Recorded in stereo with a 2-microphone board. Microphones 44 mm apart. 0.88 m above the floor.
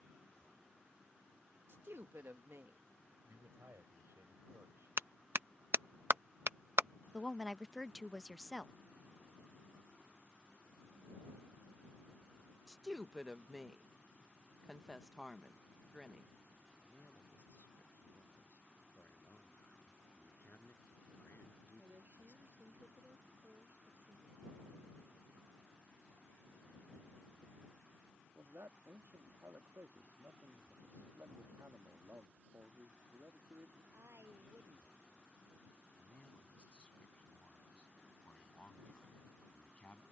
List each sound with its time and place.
1.7 s a woman speaking: 55° right (ahead or behind)
3.3 s a man speaking: 85° right
5.0 s a clap: 55° right (ahead or behind)
7.1 s a woman speaking: 5° left (ahead or behind)
12.7 s a woman speaking: 10° right (ahead or behind)
16.8 s a man speaking: 50° left (ahead or behind)
21.8 s a woman speaking: 45° right (ahead or behind)
28.4 s a man speaking: 70° right (ahead or behind)
33.9 s a woman speaking: 90° right
36.0 s a man speaking: 25° left (ahead or behind)